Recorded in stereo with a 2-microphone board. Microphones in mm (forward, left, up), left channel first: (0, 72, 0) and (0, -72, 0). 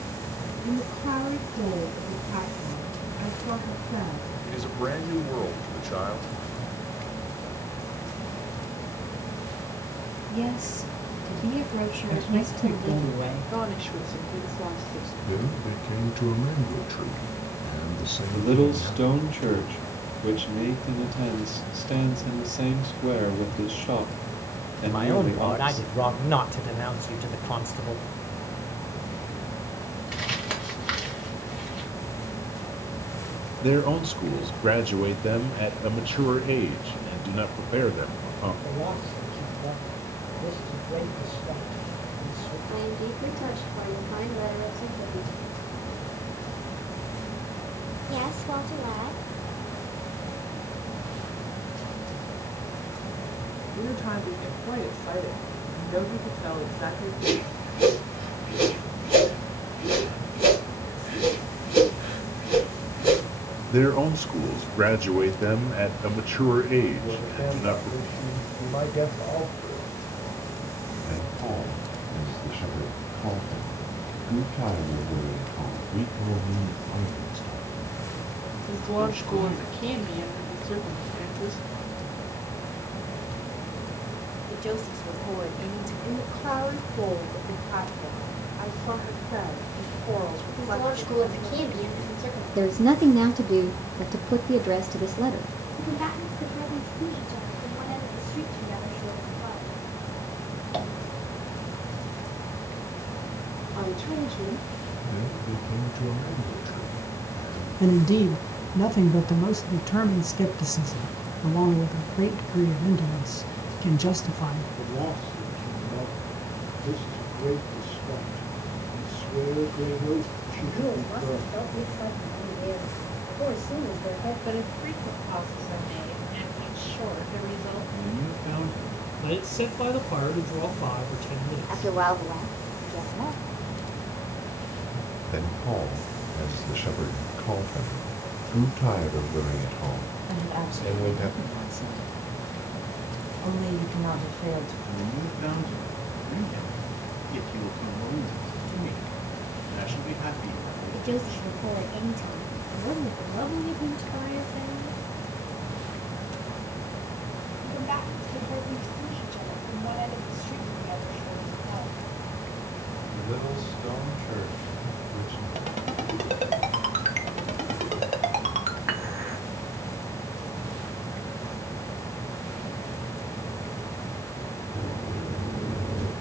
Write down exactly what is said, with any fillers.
In the cloud hold of the platform, as Sparkle said, it is a brand new world for the child. Yes, to be a grocer is nice to live, garnish with some good slices. Then they came to a mango tree, and the same The little stone church, which Nathan attends, stands in the same square with his shop. And my own part, I did wrong not to denounce you to the constable. Their own schools graduate them at a mature age and do not prepare them for combat. This is a great disruption. I am deeply touched by your kind letter of sympathy. Yes, Walter lad? Dinner time became quite exciting. Nobody could tell exactly what Their own schools graduate them at a mature age and do not prepare. Seems to be my guess all through. And Paul, as the shepherd called him, grew tired of wearing Paul's weak-looking winding staff. As logical as it can be under the circumstances. The Josephs were horrid any time. In the cloudy fold of the platform, as Sparkle said, his quarrels were as logical as it can be under the circumstances. There is nothing now to do but to put the address to this letter. The combatants could hardly see each other from one end of the street to the other short of the club. I told you. Then they came to a mango tree. And, and indeed, nothing but the most determined skepticism, along with a great degree of indolence, can justify. Alas, said King Mark, this is a great despite. I swear a great oath she the girls must have felt the excitement unawares, for as soon as their head. But if frequent pauses are made, and each short, the result. When you have found her, let it sit by the fire to draw five or ten minutes. After a while the lamp gets more. Then Paul, as the shepherd called him, grew tired of living at home. I have absolutely nothing, my son. Only you cannot have failed to. When you have found him, bring him, if he will come willingly, to me, and I shall be happy in my old age. The Josephs were poor at any time. And wasn't it lovely of him to buy your family? The combatants could hardly see each other from one end of the street to the other short of the club. The little stone church, which...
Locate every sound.
0.6 s a woman speaking: 35° right (ahead or behind), 6 m
4.5 s a man speaking: centre (ahead or behind), 1.2 m
10.3 s a woman speaking: 60° right (ahead or behind), 2.5 m
12.1 s a woman speaking: 75° right (ahead or behind), 3 m
13.5 s a woman speaking: 5° right (ahead or behind), 0.8 m
15.3 s a man speaking: 35° left (ahead or behind), 1.4 m
18.3 s a man speaking: 60° right (ahead or behind), 1.7 m
24.9 s a man speaking: 15° left (ahead or behind), 0.9 m
30.1 s crumpling: 5° right (ahead or behind), 3.5 m
33.6 s a man speaking: 40° right (ahead or behind), 1.0 m
38.6 s a man speaking: 40° right (ahead or behind), 5.5 m
42.7 s a woman speaking: 30° right (ahead or behind), 6 m
48.1 s a woman speaking: 35° right (ahead or behind), 1.6 m
53.8 s a woman speaking: 25° left (ahead or behind), 3.5 m
57.2 s a whoosh: 40° right (ahead or behind), 5.5 m
63.7 s a man speaking: 20° right (ahead or behind), 1.3 m
67.0 s a man speaking: 25° left (ahead or behind), 1.5 m
71.0 s a man speaking: 5° right (ahead or behind), 1.9 m
75.9 s a man speaking: 70° right (ahead or behind), 3 m
78.6 s a woman speaking: 5° right (ahead or behind), 2.0 m
84.5 s a woman speaking: 5° right (ahead or behind), 1.6 m
86.0 s a woman speaking: 30° right (ahead or behind), 3 m
90.5 s a woman speaking: 30° right (ahead or behind), 6 m
92.5 s a woman speaking: 25° right (ahead or behind), 0.8 m
95.8 s a woman speaking: 15° right (ahead or behind), 5 m
100.7 s tapping: 10° right (ahead or behind), 1.9 m
103.8 s a woman speaking: 5° right (ahead or behind), 1.7 m
105.1 s a man speaking: 30° left (ahead or behind), 2.5 m
107.8 s a man speaking: 25° left (ahead or behind), 1.0 m
114.8 s a man speaking: 25° right (ahead or behind), 4 m
120.6 s a woman speaking: 20° left (ahead or behind), 2.0 m
124.5 s a woman speaking: 45° right (ahead or behind), 5.5 m
127.9 s a man speaking: 55° right (ahead or behind), 2 m
129.2 s a man speaking: 45° left (ahead or behind), 1.1 m
131.7 s a woman speaking: 10° right (ahead or behind), 1.5 m
135.3 s a man speaking: 20° left (ahead or behind), 1.4 m
140.3 s a woman speaking: 45° right (ahead or behind), 2.5 m
144.8 s a man speaking: 50° right (ahead or behind), 4.5 m
150.9 s a woman speaking: 50° right (ahead or behind), 2 m
152.7 s a woman speaking: 40° right (ahead or behind), 5 m
157.6 s a woman speaking: 60° right (ahead or behind), 2.5 m
163.1 s a man speaking: 30° right (ahead or behind), 6 m
165.6 s a ringtone: 50° right (ahead or behind), 1.5 m
168.9 s dishes clattering: 15° right (ahead or behind), 2 m
174.7 s a sliding door: 15° left (ahead or behind), 2.5 m